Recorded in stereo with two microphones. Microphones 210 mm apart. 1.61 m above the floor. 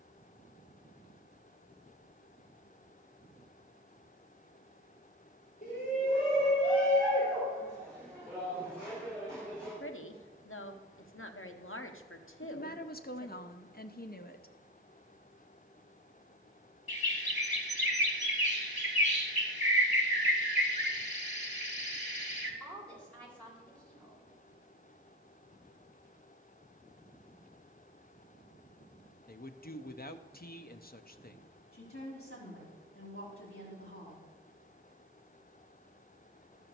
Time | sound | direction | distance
5.6 | a shout | 40° left (ahead or behind) | 2 m
9.8 | a woman speaking | 75° left (ahead or behind) | 0.9 m
12.4 | a woman speaking | 45° left (ahead or behind) | 0.7 m
16.9 | a bird | 35° left (ahead or behind) | 1.7 m
22.6 | a woman speaking | 5° left (ahead or behind) | 4 m
29.3 | a man speaking | 45° left (ahead or behind) | 0.6 m
31.7 | a woman speaking | 80° left | 3 m